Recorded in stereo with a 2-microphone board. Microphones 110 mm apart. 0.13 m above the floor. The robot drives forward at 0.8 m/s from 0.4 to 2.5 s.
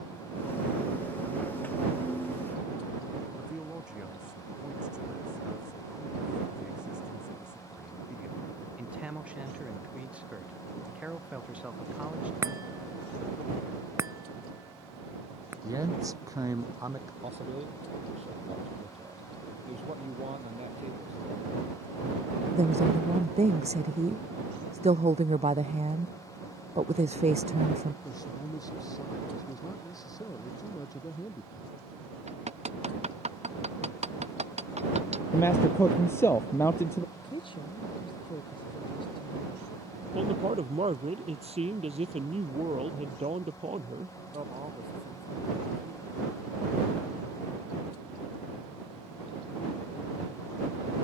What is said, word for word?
Theologians point to this as proof of the existence of the supreme being. In tam o' shanter and tweed skirt, Carol felt herself a college student. Jens came amic possibly. Is what you want on that table. There was only one thing, said he, still holding her by the hand, but with his face turned from... The shyness of size was not necessarily too much of a handicap. The master cook himself mounted to the kitchen. On the part of Margaret, it seemed as if a new world had dawned upon her.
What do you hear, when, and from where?
3.4 s a man speaking: 10° right (ahead or behind)
8.8 s a man speaking: 10° right (ahead or behind)
12.4 s a chime: 25° right (ahead or behind)
15.6 s a man speaking: 30° right (ahead or behind)
17.2 s a man speaking: 75° right (ahead or behind)
19.6 s a man speaking: 75° right (ahead or behind)
22.5 s a woman speaking: 80° right
28.0 s a man speaking: 35° left (ahead or behind)
32.3 s hammering: 80° right
35.3 s a man speaking: 25° left (ahead or behind)
37.1 s a woman speaking: 50° left (ahead or behind)
40.1 s a man speaking: 70° right (ahead or behind)
44.3 s a man speaking: 55° right (ahead or behind)